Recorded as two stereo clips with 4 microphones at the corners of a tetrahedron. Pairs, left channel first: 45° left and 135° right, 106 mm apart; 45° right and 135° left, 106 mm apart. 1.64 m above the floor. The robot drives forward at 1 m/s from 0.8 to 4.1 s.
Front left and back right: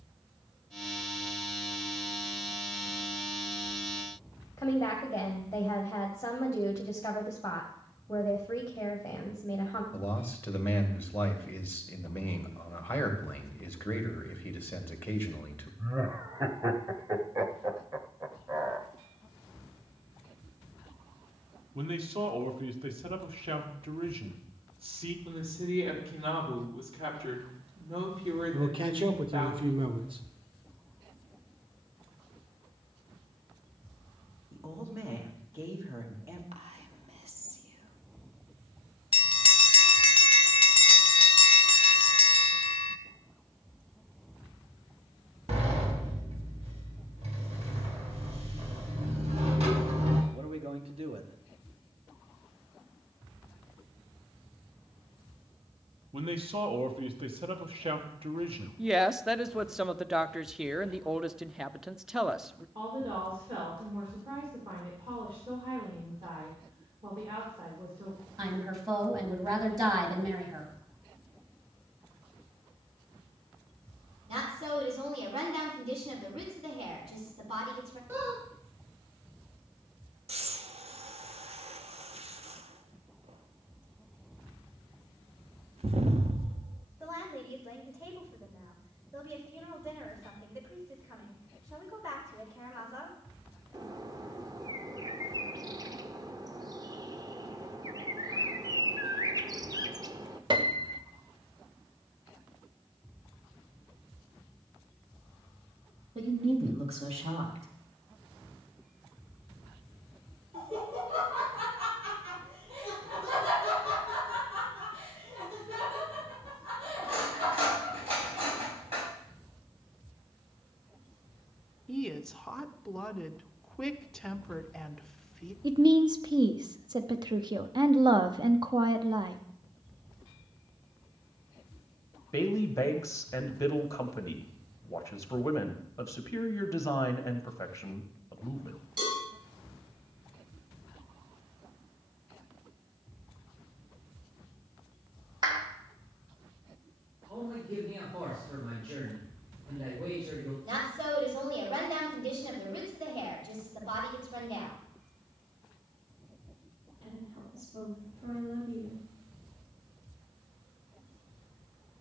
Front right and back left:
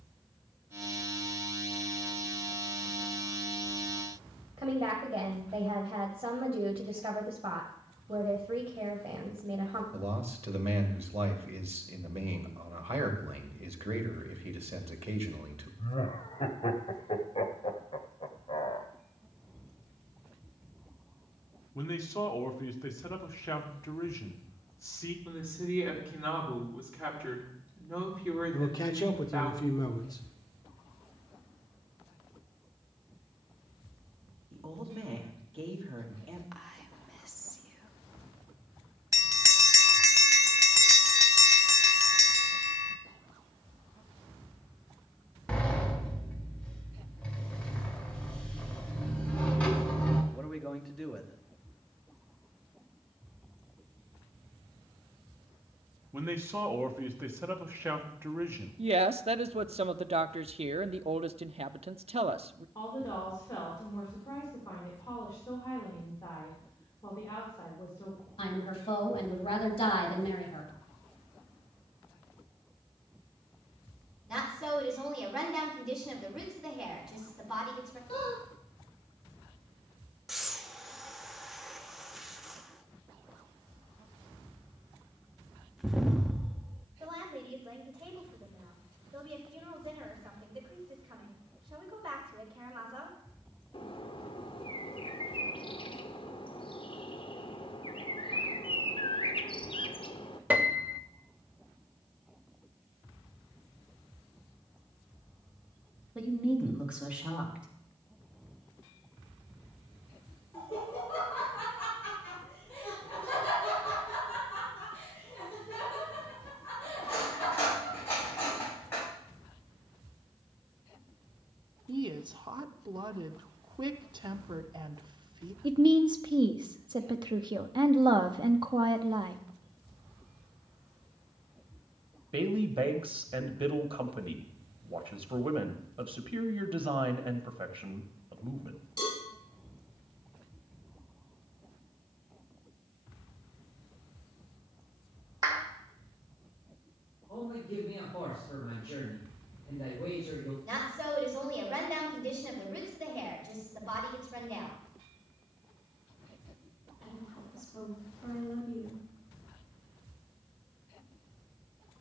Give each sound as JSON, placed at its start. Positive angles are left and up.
{"t": 4.6, "sound": "a woman speaking", "azimuth_deg": 110, "distance_m": 1.5}
{"t": 9.9, "sound": "a man speaking", "azimuth_deg": 120, "distance_m": 1.9}
{"t": 15.8, "sound": "laughter", "azimuth_deg": -75, "distance_m": 1.2}
{"t": 21.8, "sound": "a man speaking", "azimuth_deg": -105, "distance_m": 1.3}
{"t": 25.2, "sound": "a woman speaking", "azimuth_deg": -150, "distance_m": 3.5}
{"t": 28.5, "sound": "a man speaking", "azimuth_deg": -100, "distance_m": 1.1}
{"t": 34.5, "sound": "a woman speaking", "azimuth_deg": 165, "distance_m": 2.5}
{"t": 36.5, "sound": "whispering", "azimuth_deg": -135, "distance_m": 1.4}
{"t": 39.1, "sound": "a bell", "azimuth_deg": 75, "distance_m": 0.7}
{"t": 45.5, "sound": "a sliding door", "azimuth_deg": -125, "distance_m": 1.7}
{"t": 50.3, "sound": "a man speaking", "azimuth_deg": -130, "distance_m": 1.1}
{"t": 56.1, "sound": "a man speaking", "azimuth_deg": -155, "distance_m": 1.3}
{"t": 58.8, "sound": "a woman speaking", "azimuth_deg": 140, "distance_m": 0.5}
{"t": 62.8, "sound": "a woman speaking", "azimuth_deg": -100, "distance_m": 3.0}
{"t": 68.4, "sound": "a woman speaking", "azimuth_deg": -80, "distance_m": 3.0}
{"t": 74.3, "sound": "a woman speaking", "azimuth_deg": -140, "distance_m": 5.5}
{"t": 78.1, "sound": "a squeak", "azimuth_deg": -70, "distance_m": 5.0}
{"t": 80.3, "sound": "breathing", "azimuth_deg": -135, "distance_m": 0.6}
{"t": 87.0, "sound": "a woman speaking", "azimuth_deg": 170, "distance_m": 5.5}
{"t": 93.7, "sound": "a bird", "azimuth_deg": -80, "distance_m": 0.7}
{"t": 100.5, "sound": "a piano", "azimuth_deg": -155, "distance_m": 0.7}
{"t": 106.2, "sound": "a woman speaking", "azimuth_deg": -145, "distance_m": 3.0}
{"t": 110.5, "sound": "laughter", "azimuth_deg": -115, "distance_m": 8.0}
{"t": 117.0, "sound": "cutlery clinking", "azimuth_deg": -115, "distance_m": 8.0}
{"t": 121.9, "sound": "a woman speaking", "azimuth_deg": 130, "distance_m": 0.7}
{"t": 125.6, "sound": "a woman speaking", "azimuth_deg": 180, "distance_m": 0.8}
{"t": 132.3, "sound": "a woman speaking", "azimuth_deg": 105, "distance_m": 1.2}
{"t": 139.0, "sound": "a cowbell", "azimuth_deg": -90, "distance_m": 7.5}
{"t": 145.4, "sound": "a clap", "azimuth_deg": -175, "distance_m": 3.0}
{"t": 147.3, "sound": "a man speaking", "azimuth_deg": -100, "distance_m": 6.0}
{"t": 150.7, "sound": "a woman speaking", "azimuth_deg": -175, "distance_m": 7.0}
{"t": 157.0, "sound": "a woman speaking", "azimuth_deg": -135, "distance_m": 5.0}